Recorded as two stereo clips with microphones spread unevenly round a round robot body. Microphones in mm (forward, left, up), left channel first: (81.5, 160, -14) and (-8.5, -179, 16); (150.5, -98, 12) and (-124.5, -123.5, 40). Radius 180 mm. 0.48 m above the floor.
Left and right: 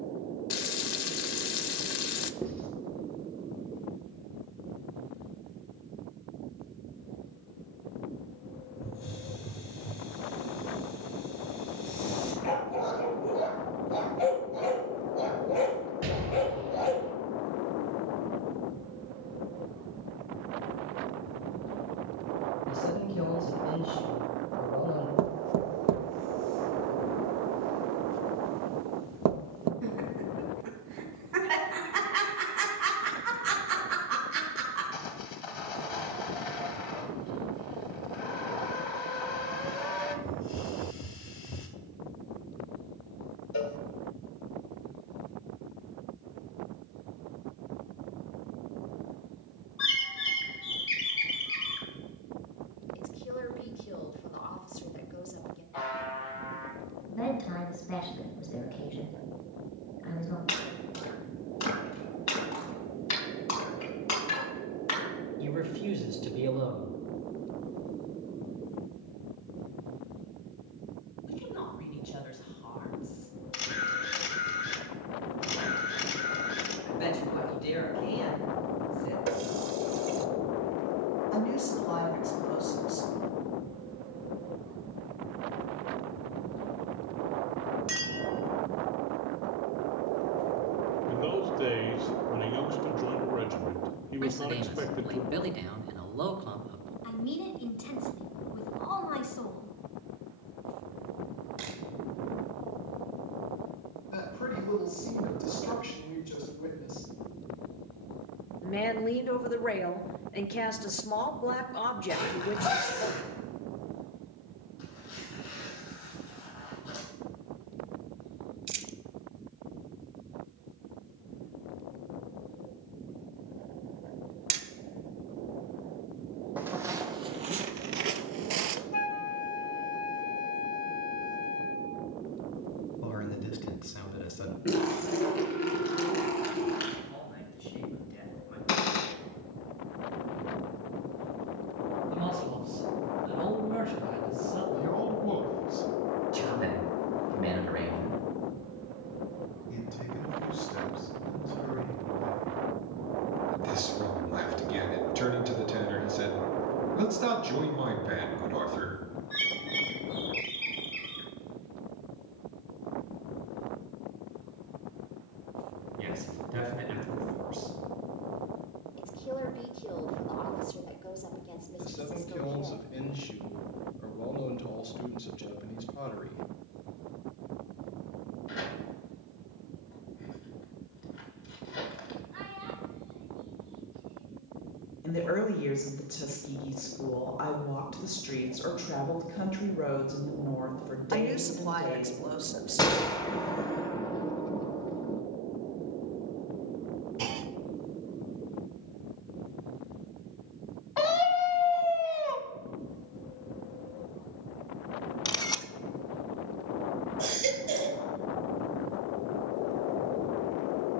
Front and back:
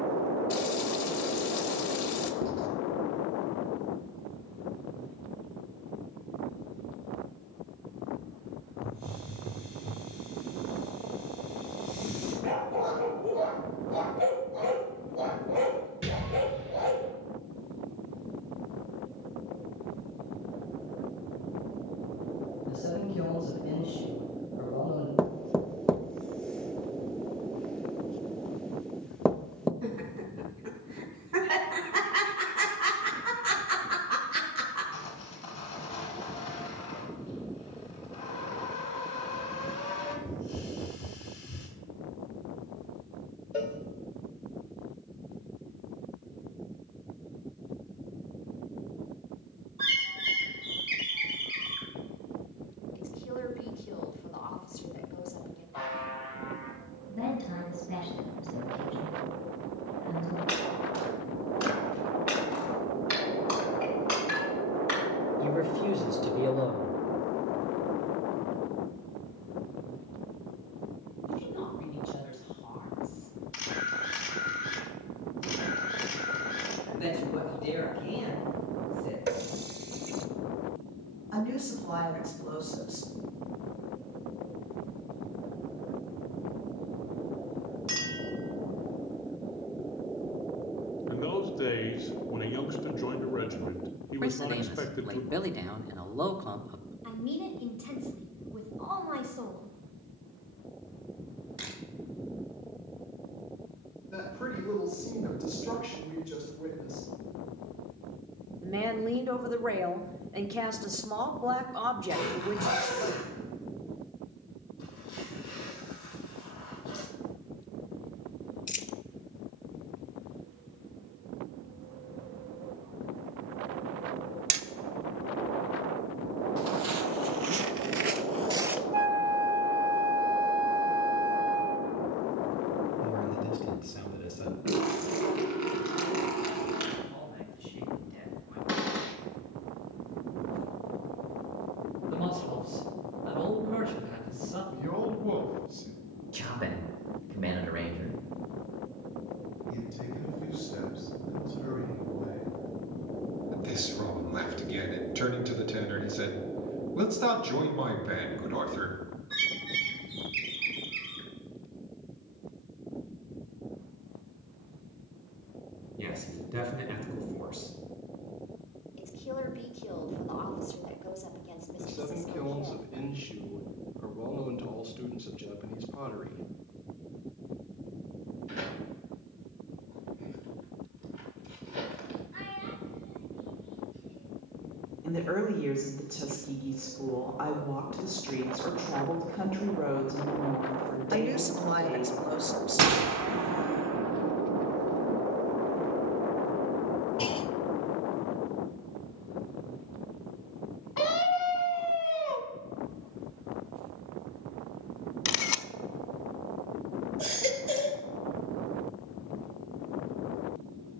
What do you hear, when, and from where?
0.5 s frying: 55° left, 0.6 m
2.4 s writing: 165° left, 1.7 m
8.8 s a hiss: 75° left, 3 m
12.4 s a dog barking: 125° left, 2 m
16.0 s an explosion: 105° right, 4.5 m
22.7 s a man speaking: 55° left, 1.9 m
25.2 s knocking: 75° right, 0.5 m
29.8 s laughter: 150° right, 3.5 m
34.9 s sawing: 80° left, 1.4 m
40.2 s a hiss: 55° left, 2 m
43.5 s a cowbell: 95° left, 1.4 m
49.8 s a bird: 125° left, 2.0 m
53.0 s a woman speaking: 40° left, 1.6 m
55.7 s a buzzer: 85° left, 7 m
57.1 s a woman speaking: 115° left, 4.5 m
60.5 s chopping: 120° left, 4.5 m
65.4 s a man speaking: 95° right, 1.5 m
71.2 s a woman speaking: 70° left, 3.5 m
73.5 s a camera shutter: 70° left, 1.7 m
76.8 s a man speaking: 75° left, 6 m
79.3 s a running tap: 120° right, 1.2 m
81.3 s a woman speaking: 115° left, 4.5 m
87.9 s a clink: 170° left, 4 m
91.1 s a man speaking: 30° right, 1.1 m
94.2 s a man speaking: 95° right, 1.1 m
97.0 s a woman speaking: 110° left, 1.7 m
101.6 s a camera shutter: 125° right, 3.5 m
104.1 s a woman speaking: 95° left, 2 m
108.6 s a woman speaking: 105° left, 0.9 m
112.1 s a zipper: 70° left, 5 m
118.7 s a dropped coin: 60° right, 1.1 m
124.5 s hammering: 150° right, 0.8 m
126.6 s footsteps: 170° left, 1.1 m; by 128.8 s 95° right, 0.6 m
128.9 s a flute: 130° left, 0.7 m
133.0 s a man speaking: 60° left, 2 m
134.7 s a splash: 140° left, 3 m
137.1 s a man speaking: 115° left, 5.5 m
138.7 s a gunshot: 105° left, 0.7 m
142.1 s a man speaking: 170° right, 2.5 m
144.7 s a man speaking: 120° left, 2 m
146.3 s a man speaking: 130° right, 2.5 m
149.7 s a man speaking: 85° left, 5 m
153.5 s a man speaking: 165° right, 3 m
159.3 s a bird: 165° left, 1.6 m
166.0 s a man speaking: 105° right, 5 m
169.0 s a woman speaking: 20° left, 1.3 m
171.8 s a man speaking: 95° left, 1.4 m
178.5 s tearing paper: 120° left, 1.9 m
182.3 s a child speaking: 125° right, 2.5 m
185.0 s a woman speaking: 100° left, 1.2 m
191.1 s a woman speaking: 125° right, 1.6 m
192.8 s a gunshot: 150° left, 0.6 m
197.2 s a clunk: 65° right, 0.6 m
201.0 s a scream: 55° left, 2.5 m
205.2 s a camera shutter: 5° right, 0.5 m
207.2 s a baby crying: 150° right, 5.5 m